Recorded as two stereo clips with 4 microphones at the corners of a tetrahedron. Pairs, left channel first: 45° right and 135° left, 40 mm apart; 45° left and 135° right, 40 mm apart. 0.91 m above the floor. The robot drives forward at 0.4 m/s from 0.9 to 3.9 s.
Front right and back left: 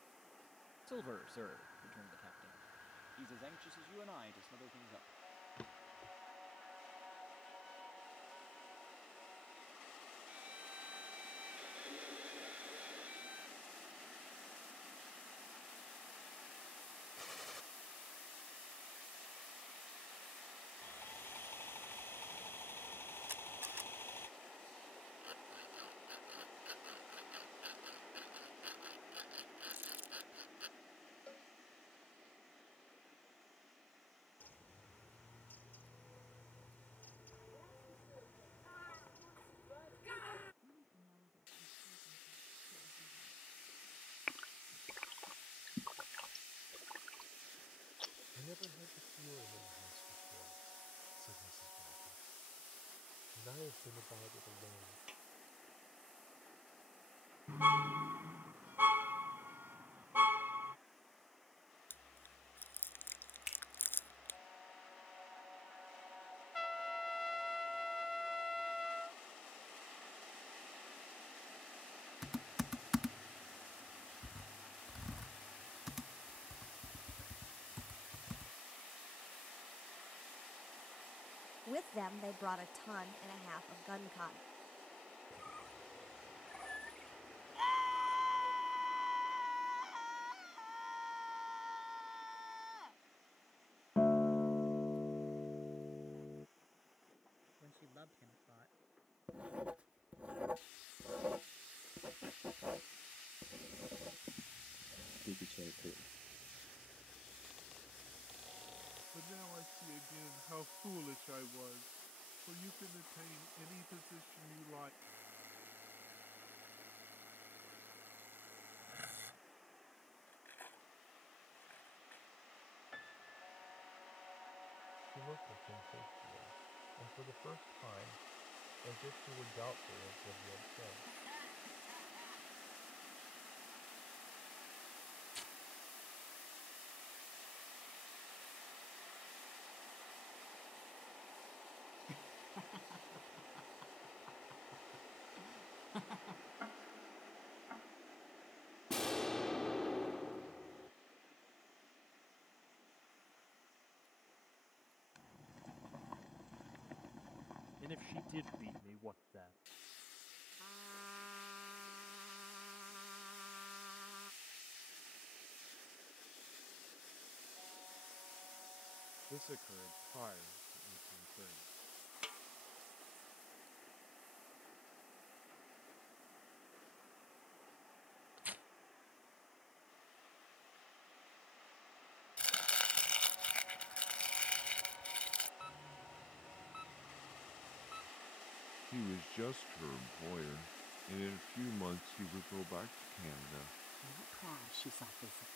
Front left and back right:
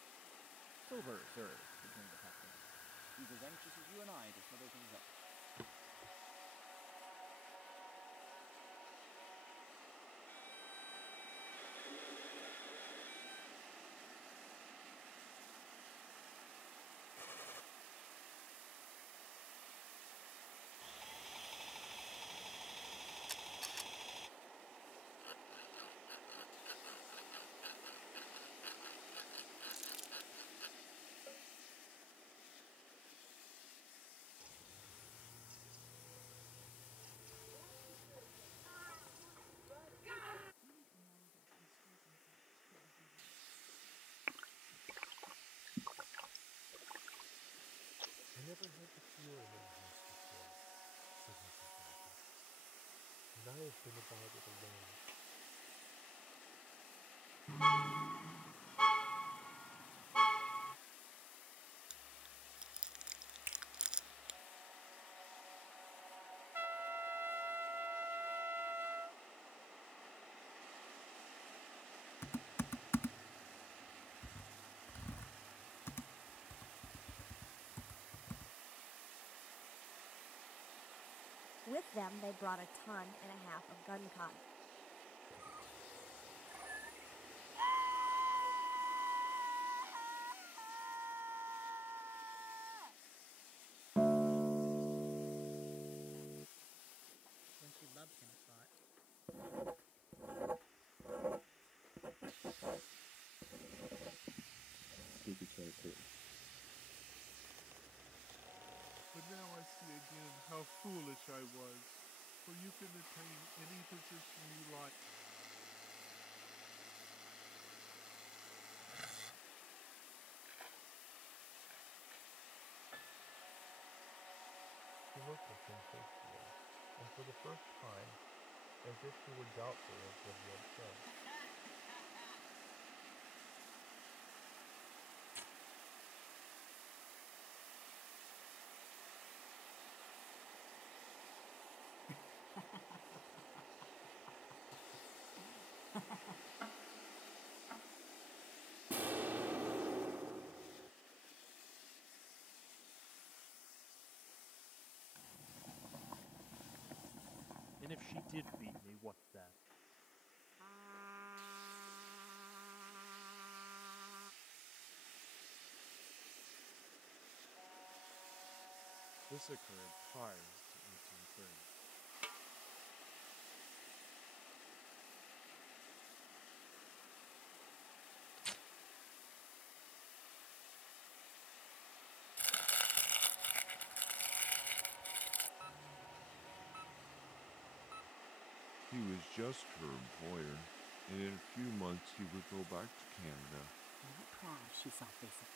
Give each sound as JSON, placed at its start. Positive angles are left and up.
{"t": 0.9, "sound": "a man speaking", "azimuth_deg": -125}
{"t": 5.6, "sound": "a drawer", "azimuth_deg": -100}
{"t": 10.3, "sound": "a violin", "azimuth_deg": 85}
{"t": 17.1, "sound": "a gunshot", "azimuth_deg": 40}
{"t": 20.8, "sound": "sawing", "azimuth_deg": -50}
{"t": 23.3, "sound": "a camera shutter", "azimuth_deg": 130}
{"t": 25.2, "sound": "an alarm clock", "azimuth_deg": 90}
{"t": 29.7, "sound": "crumpling", "azimuth_deg": 150}
{"t": 31.3, "sound": "a cowbell", "azimuth_deg": 5}
{"t": 34.4, "sound": "a bird", "azimuth_deg": -80}
{"t": 40.6, "sound": "a woman speaking", "azimuth_deg": 140}
{"t": 44.3, "sound": "a gasp", "azimuth_deg": -115}
{"t": 48.4, "sound": "a man speaking", "azimuth_deg": -120}
{"t": 55.1, "sound": "a snare drum", "azimuth_deg": -160}
{"t": 57.5, "sound": "a car horn", "azimuth_deg": 115}
{"t": 61.9, "sound": "chewing", "azimuth_deg": -65}
{"t": 63.5, "sound": "a finger snap", "azimuth_deg": -150}
{"t": 66.5, "sound": "a trumpet", "azimuth_deg": -135}
{"t": 72.2, "sound": "typing on a keyboard", "azimuth_deg": 50}
{"t": 81.7, "sound": "a woman speaking", "azimuth_deg": 45}
{"t": 85.3, "sound": "a squeak", "azimuth_deg": -115}
{"t": 87.5, "sound": "a scream", "azimuth_deg": -150}
{"t": 94.0, "sound": "a guitar", "azimuth_deg": -35}
{"t": 97.6, "sound": "a man speaking", "azimuth_deg": 155}
{"t": 99.3, "sound": "writing", "azimuth_deg": -170}
{"t": 104.2, "sound": "a squeak", "azimuth_deg": -145}
{"t": 109.1, "sound": "a man speaking", "azimuth_deg": 120}
{"t": 115.0, "sound": "a buzzer", "azimuth_deg": 150}
{"t": 120.3, "sound": "cutlery clinking", "azimuth_deg": -75}
{"t": 122.9, "sound": "a piano", "azimuth_deg": -140}
{"t": 125.2, "sound": "a man speaking", "azimuth_deg": -90}
{"t": 131.0, "sound": "laughter", "azimuth_deg": 100}
{"t": 135.3, "sound": "tearing paper", "azimuth_deg": -130}
{"t": 142.1, "sound": "laughter", "azimuth_deg": 60}
{"t": 146.6, "sound": "ticking", "azimuth_deg": 140}
{"t": 148.9, "sound": "an explosion", "azimuth_deg": -120}
{"t": 155.2, "sound": "boiling", "azimuth_deg": -145}
{"t": 157.8, "sound": "a man speaking", "azimuth_deg": 105}
{"t": 160.6, "sound": "a trumpet", "azimuth_deg": -130}
{"t": 169.3, "sound": "a man speaking", "azimuth_deg": 160}
{"t": 172.2, "sound": "a snare drum", "azimuth_deg": -170}
{"t": 178.4, "sound": "tearing paper", "azimuth_deg": 115}
{"t": 182.4, "sound": "chopping", "azimuth_deg": 10}
{"t": 185.6, "sound": "a camera shutter", "azimuth_deg": -155}
{"t": 188.9, "sound": "a man speaking", "azimuth_deg": -50}
{"t": 194.0, "sound": "a woman speaking", "azimuth_deg": -105}